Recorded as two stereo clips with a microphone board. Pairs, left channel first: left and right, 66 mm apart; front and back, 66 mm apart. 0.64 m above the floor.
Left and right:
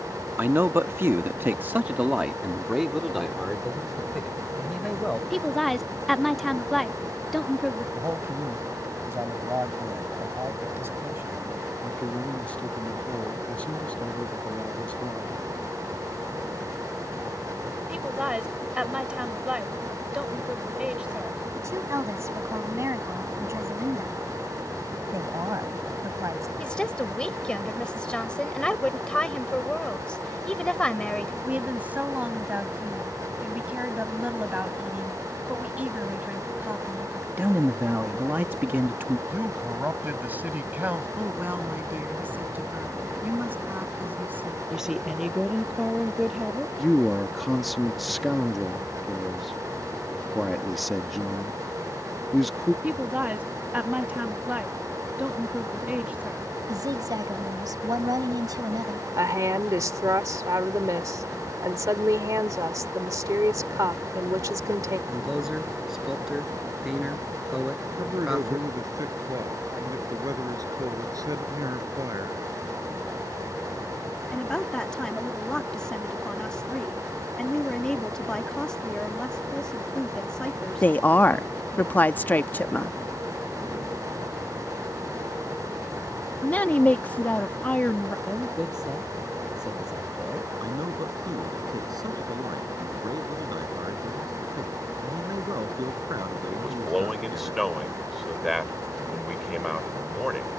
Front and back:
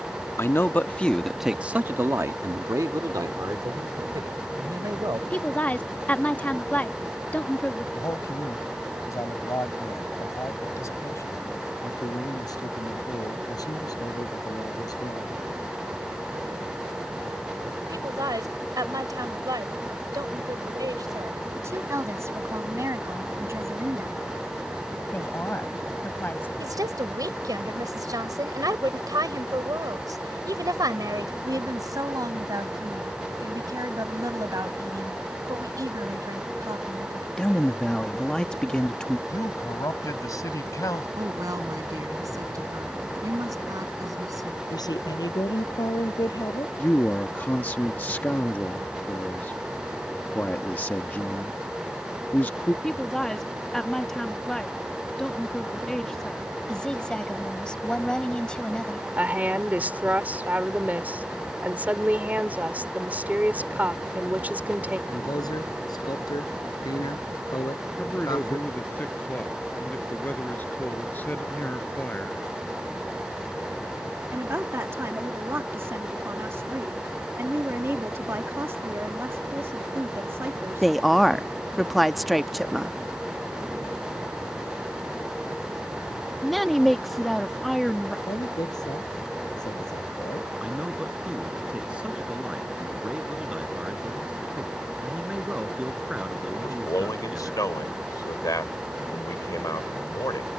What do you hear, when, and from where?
0.4 s a man speaking: 40° right; by 5.2 s 175° left
5.3 s a woman speaking: 5° left
8.0 s a man speaking: 40° right
11.8 s a man speaking: 20° left
17.9 s a woman speaking: 165° right
21.6 s a woman speaking: 135° right
25.1 s a woman speaking: 60° right
26.6 s a woman speaking: 165° left
31.4 s a woman speaking: 155° right
37.4 s a man speaking: 70° right
39.3 s a man speaking: 30° right
41.2 s a woman speaking: 150° right
44.7 s a woman speaking: 10° right
46.8 s a man speaking: straight ahead
52.8 s a woman speaking: 75° right
56.7 s a woman speaking: 75° right
59.2 s a woman speaking: 115° right
65.1 s a man speaking: 5° right
68.0 s a man speaking: 65° right
74.3 s a woman speaking: 160° left
80.8 s a woman speaking: 95° left
86.4 s a woman speaking: 95° left
88.3 s a man speaking: 10° right
90.6 s a man speaking: 105° right
96.5 s a man speaking: 5° right